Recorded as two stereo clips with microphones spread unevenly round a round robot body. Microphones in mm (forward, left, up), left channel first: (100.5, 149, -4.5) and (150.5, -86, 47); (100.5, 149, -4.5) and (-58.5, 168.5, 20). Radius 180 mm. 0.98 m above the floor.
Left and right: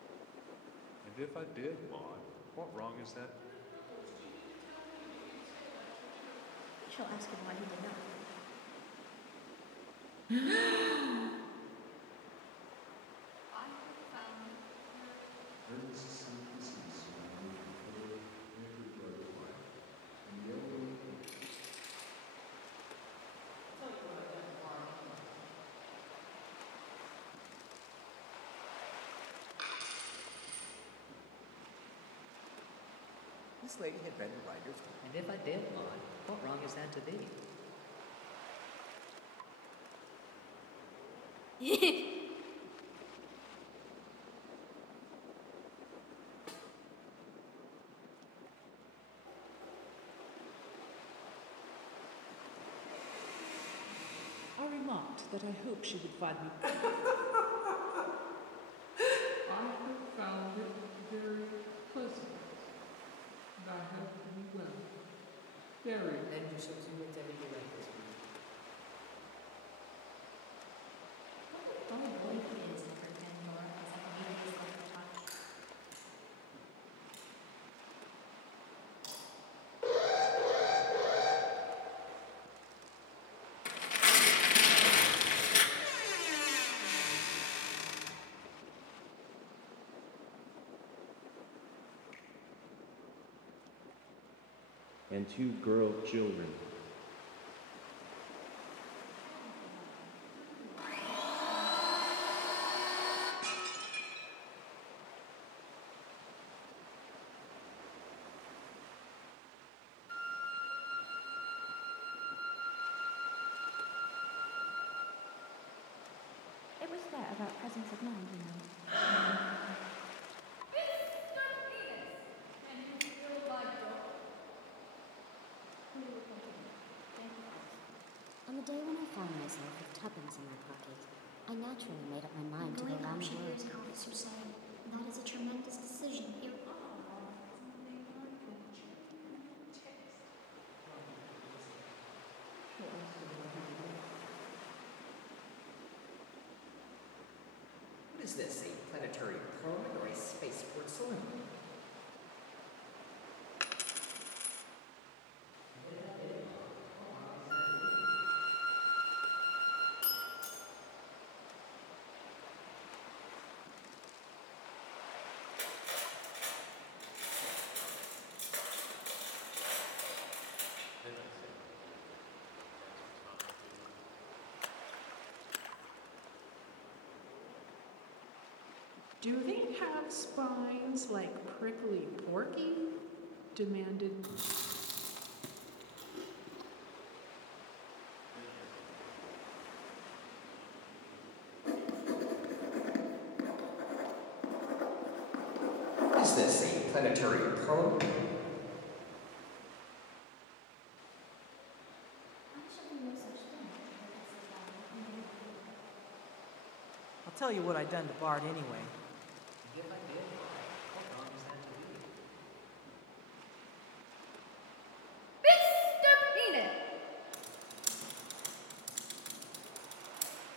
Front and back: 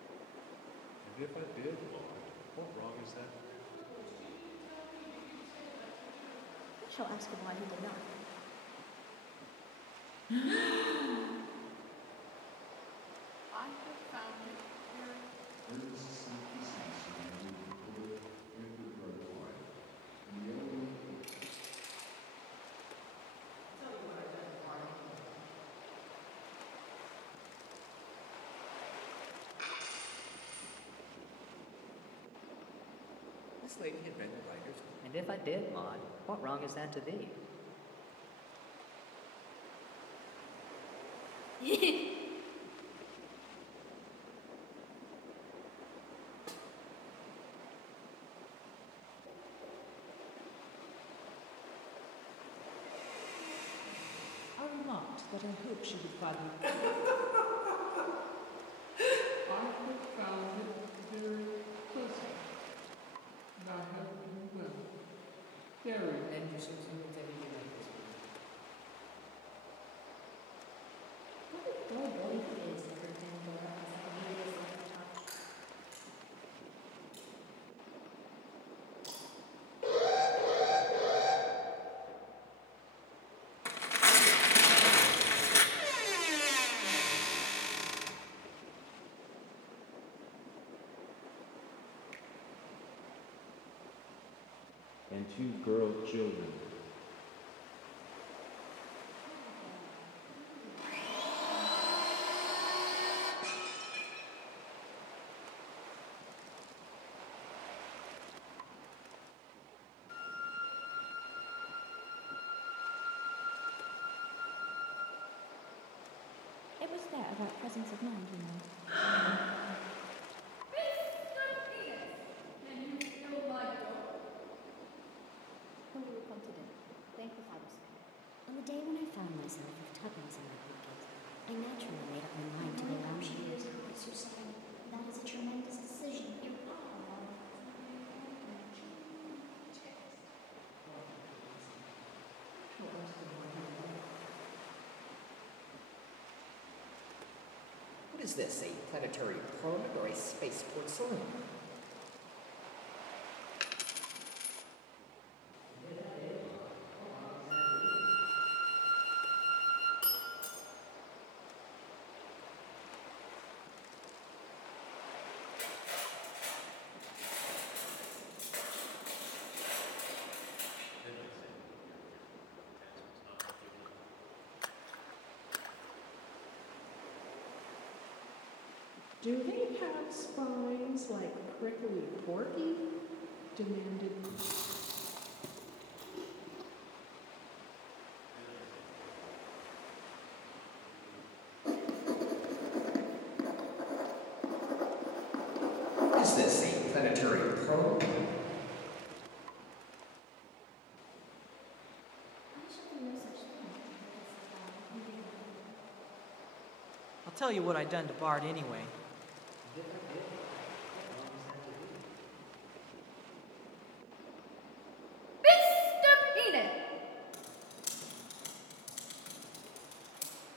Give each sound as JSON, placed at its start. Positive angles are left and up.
{"t": 1.0, "sound": "a man speaking", "azimuth_deg": 15, "distance_m": 1.2}
{"t": 3.4, "sound": "a woman speaking", "azimuth_deg": -40, "distance_m": 4.0}
{"t": 6.8, "sound": "a woman speaking", "azimuth_deg": 55, "distance_m": 1.7}
{"t": 10.3, "sound": "a gasp", "azimuth_deg": -25, "distance_m": 0.9}
{"t": 13.5, "sound": "a woman speaking", "azimuth_deg": 90, "distance_m": 2.0}
{"t": 15.7, "sound": "a man speaking", "azimuth_deg": -95, "distance_m": 2.5}
{"t": 21.2, "sound": "a rattle", "azimuth_deg": 65, "distance_m": 5.0}
{"t": 23.6, "sound": "a man speaking", "azimuth_deg": -15, "distance_m": 5.5}
{"t": 29.6, "sound": "a dropped coin", "azimuth_deg": -75, "distance_m": 3.0}
{"t": 33.6, "sound": "a man speaking", "azimuth_deg": 5, "distance_m": 1.2}
{"t": 35.0, "sound": "a man speaking", "azimuth_deg": 70, "distance_m": 1.5}
{"t": 41.6, "sound": "a giggle", "azimuth_deg": -5, "distance_m": 0.7}
{"t": 46.5, "sound": "a snare drum", "azimuth_deg": -145, "distance_m": 0.6}
{"t": 49.2, "sound": "writing", "azimuth_deg": -115, "distance_m": 1.4}
{"t": 52.8, "sound": "a squeak", "azimuth_deg": -130, "distance_m": 3.0}
{"t": 54.6, "sound": "a woman speaking", "azimuth_deg": -15, "distance_m": 0.8}
{"t": 56.6, "sound": "a giggle", "azimuth_deg": 25, "distance_m": 3.0}
{"t": 59.5, "sound": "a woman speaking", "azimuth_deg": -135, "distance_m": 1.2}
{"t": 66.3, "sound": "a man speaking", "azimuth_deg": 0, "distance_m": 3.0}
{"t": 71.5, "sound": "a woman speaking", "azimuth_deg": -120, "distance_m": 1.2}
{"t": 75.1, "sound": "crushing", "azimuth_deg": -65, "distance_m": 5.5}
{"t": 79.8, "sound": "an alarm", "azimuth_deg": 20, "distance_m": 4.0}
{"t": 83.7, "sound": "tearing paper", "azimuth_deg": 60, "distance_m": 1.6}
{"t": 85.8, "sound": "a squeak", "azimuth_deg": 85, "distance_m": 1.4}
{"t": 92.1, "sound": "a finger snap", "azimuth_deg": -170, "distance_m": 0.8}
{"t": 95.1, "sound": "a man speaking", "azimuth_deg": -25, "distance_m": 0.6}
{"t": 99.2, "sound": "a woman speaking", "azimuth_deg": -115, "distance_m": 4.5}
{"t": 100.8, "sound": "a blender", "azimuth_deg": 25, "distance_m": 2.5}
{"t": 103.4, "sound": "dishes clattering", "azimuth_deg": -105, "distance_m": 0.9}
{"t": 110.1, "sound": "a flute", "azimuth_deg": -50, "distance_m": 1.6}
{"t": 116.8, "sound": "a woman speaking", "azimuth_deg": 165, "distance_m": 0.7}
{"t": 118.9, "sound": "breathing", "azimuth_deg": -25, "distance_m": 3.0}
{"t": 120.7, "sound": "a shout", "azimuth_deg": -90, "distance_m": 1.5}
{"t": 123.0, "sound": "dripping", "azimuth_deg": -35, "distance_m": 0.6}
{"t": 125.9, "sound": "a woman speaking", "azimuth_deg": 105, "distance_m": 1.2}
{"t": 128.5, "sound": "a woman speaking", "azimuth_deg": 5, "distance_m": 0.9}
{"t": 132.6, "sound": "a woman speaking", "azimuth_deg": -45, "distance_m": 1.6}
{"t": 136.7, "sound": "a woman speaking", "azimuth_deg": 25, "distance_m": 5.5}
{"t": 142.6, "sound": "a woman speaking", "azimuth_deg": -150, "distance_m": 1.0}
{"t": 148.1, "sound": "a man speaking", "azimuth_deg": 130, "distance_m": 1.1}
{"t": 153.6, "sound": "a dropped coin", "azimuth_deg": 15, "distance_m": 0.7}
{"t": 155.7, "sound": "a man speaking", "azimuth_deg": -105, "distance_m": 4.5}
{"t": 157.5, "sound": "a flute", "azimuth_deg": 30, "distance_m": 2.0}
{"t": 160.0, "sound": "breaking glass", "azimuth_deg": 55, "distance_m": 4.5}
{"t": 165.6, "sound": "cutlery clinking", "azimuth_deg": -35, "distance_m": 2.5}
{"t": 171.0, "sound": "a man speaking", "azimuth_deg": -5, "distance_m": 3.5}
{"t": 173.4, "sound": "a splash", "azimuth_deg": 50, "distance_m": 0.6}
{"t": 179.2, "sound": "a woman speaking", "azimuth_deg": -70, "distance_m": 0.9}
{"t": 184.2, "sound": "chewing", "azimuth_deg": -115, "distance_m": 0.5}
{"t": 188.3, "sound": "a man speaking", "azimuth_deg": -30, "distance_m": 5.5}
{"t": 191.7, "sound": "writing", "azimuth_deg": 60, "distance_m": 2.5}
{"t": 196.1, "sound": "a man speaking", "azimuth_deg": -5, "distance_m": 4.5}
{"t": 198.0, "sound": "a drawer", "azimuth_deg": 10, "distance_m": 4.5}
{"t": 202.5, "sound": "a woman speaking", "azimuth_deg": 20, "distance_m": 5.5}
{"t": 207.3, "sound": "a man speaking", "azimuth_deg": 70, "distance_m": 0.6}
{"t": 209.6, "sound": "a man speaking", "azimuth_deg": -65, "distance_m": 1.7}
{"t": 215.4, "sound": "a shout", "azimuth_deg": -145, "distance_m": 0.5}
{"t": 217.3, "sound": "typing on a keyboard", "azimuth_deg": -45, "distance_m": 1.3}